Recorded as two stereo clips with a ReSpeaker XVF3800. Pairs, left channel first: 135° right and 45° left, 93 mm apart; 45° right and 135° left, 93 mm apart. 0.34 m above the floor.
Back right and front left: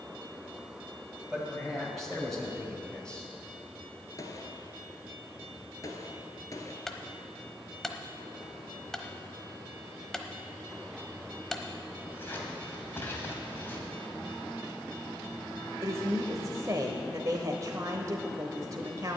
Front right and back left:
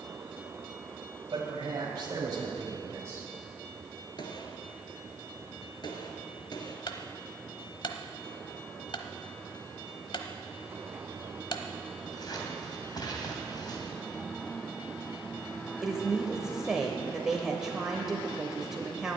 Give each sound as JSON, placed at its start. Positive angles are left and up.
{"t": 1.3, "sound": "a man speaking", "azimuth_deg": 130, "distance_m": 2.0}
{"t": 4.2, "sound": "a gunshot", "azimuth_deg": -80, "distance_m": 1.7}
{"t": 6.9, "sound": "a clunk", "azimuth_deg": -50, "distance_m": 1.0}
{"t": 12.1, "sound": "scissors", "azimuth_deg": -75, "distance_m": 2.5}
{"t": 15.8, "sound": "a woman speaking", "azimuth_deg": 55, "distance_m": 1.0}